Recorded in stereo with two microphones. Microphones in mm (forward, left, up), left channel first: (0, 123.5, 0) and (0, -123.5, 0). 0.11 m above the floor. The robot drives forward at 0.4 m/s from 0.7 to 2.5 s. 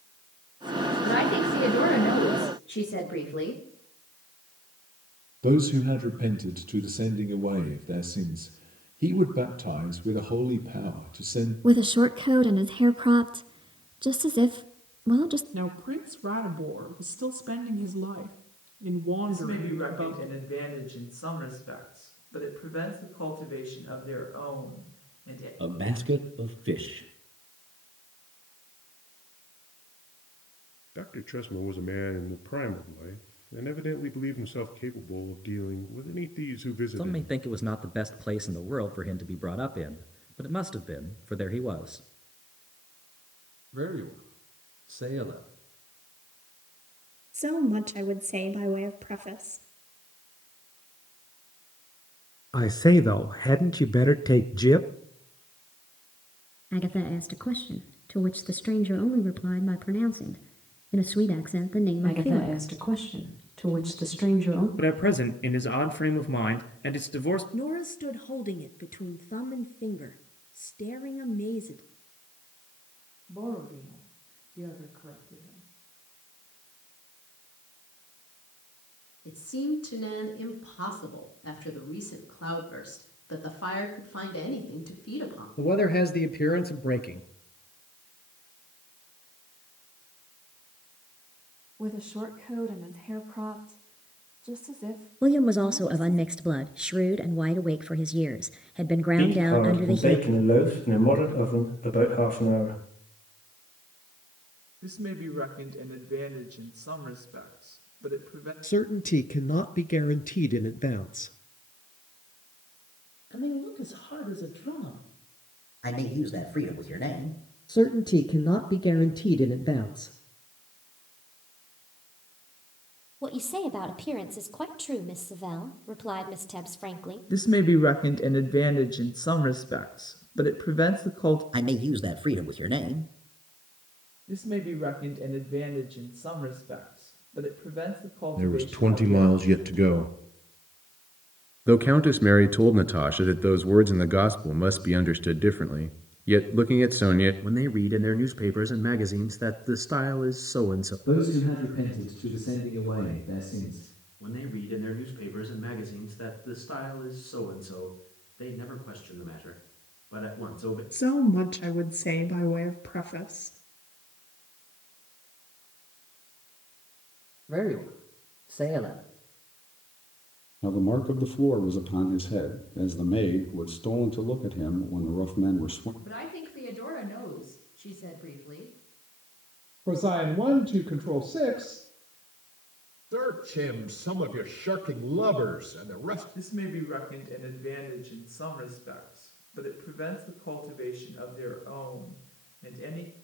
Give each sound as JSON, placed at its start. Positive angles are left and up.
{"t": 1.1, "sound": "a woman speaking", "side_deg": 55, "distance_m": 7.5}
{"t": 5.4, "sound": "a man speaking", "side_deg": -35, "distance_m": 4.0}
{"t": 11.6, "sound": "a woman speaking", "side_deg": -20, "distance_m": 1.1}
{"t": 15.5, "sound": "a woman speaking", "side_deg": -65, "distance_m": 3.5}
{"t": 19.3, "sound": "a woman speaking", "side_deg": 75, "distance_m": 8.0}
{"t": 25.6, "sound": "a man speaking", "side_deg": -55, "distance_m": 3.5}
{"t": 30.9, "sound": "a man speaking", "side_deg": 55, "distance_m": 1.8}
{"t": 37.0, "sound": "a man speaking", "side_deg": -5, "distance_m": 1.2}
{"t": 43.7, "sound": "a man speaking", "side_deg": -55, "distance_m": 3.5}
{"t": 47.3, "sound": "a woman speaking", "side_deg": -30, "distance_m": 1.8}
{"t": 52.5, "sound": "a man speaking", "side_deg": 15, "distance_m": 1.1}
{"t": 56.7, "sound": "a woman speaking", "side_deg": 5, "distance_m": 1.6}
{"t": 62.0, "sound": "a woman speaking", "side_deg": 0, "distance_m": 7.5}
{"t": 64.8, "sound": "a man speaking", "side_deg": 50, "distance_m": 2.0}
{"t": 67.5, "sound": "a woman speaking", "side_deg": 35, "distance_m": 1.8}
{"t": 73.3, "sound": "a woman speaking", "side_deg": -5, "distance_m": 5.5}
{"t": 79.2, "sound": "a woman speaking", "side_deg": 75, "distance_m": 7.5}
{"t": 85.6, "sound": "a man speaking", "side_deg": 40, "distance_m": 2.5}
{"t": 91.8, "sound": "a woman speaking", "side_deg": -5, "distance_m": 7.5}
{"t": 95.2, "sound": "a woman speaking", "side_deg": -5, "distance_m": 1.2}
{"t": 99.2, "sound": "a man speaking", "side_deg": 35, "distance_m": 9.0}
{"t": 104.8, "sound": "a woman speaking", "side_deg": -70, "distance_m": 4.0}
{"t": 108.6, "sound": "a man speaking", "side_deg": 35, "distance_m": 1.2}
{"t": 113.3, "sound": "a woman speaking", "side_deg": 45, "distance_m": 4.0}
{"t": 115.8, "sound": "a man speaking", "side_deg": 40, "distance_m": 5.0}
{"t": 117.7, "sound": "a man speaking", "side_deg": 20, "distance_m": 1.4}
{"t": 123.2, "sound": "a woman speaking", "side_deg": 0, "distance_m": 3.0}
{"t": 127.3, "sound": "a woman speaking", "side_deg": 15, "distance_m": 1.1}
{"t": 131.5, "sound": "a man speaking", "side_deg": -20, "distance_m": 1.3}
{"t": 134.3, "sound": "a woman speaking", "side_deg": -25, "distance_m": 3.5}
{"t": 138.4, "sound": "a man speaking", "side_deg": -40, "distance_m": 1.8}
{"t": 141.7, "sound": "a man speaking", "side_deg": -10, "distance_m": 1.1}
{"t": 147.4, "sound": "a man speaking", "side_deg": -15, "distance_m": 1.1}
{"t": 151.1, "sound": "a man speaking", "side_deg": 65, "distance_m": 6.5}
{"t": 154.2, "sound": "a man speaking", "side_deg": 80, "distance_m": 8.5}
{"t": 160.9, "sound": "a woman speaking", "side_deg": 45, "distance_m": 1.7}
{"t": 167.5, "sound": "a man speaking", "side_deg": 0, "distance_m": 3.5}
{"t": 170.6, "sound": "a man speaking", "side_deg": 25, "distance_m": 3.0}
{"t": 176.0, "sound": "a woman speaking", "side_deg": 50, "distance_m": 6.0}
{"t": 179.9, "sound": "a woman speaking", "side_deg": -20, "distance_m": 3.5}
{"t": 183.1, "sound": "a man speaking", "side_deg": -70, "distance_m": 4.5}
{"t": 186.3, "sound": "a woman speaking", "side_deg": 55, "distance_m": 7.0}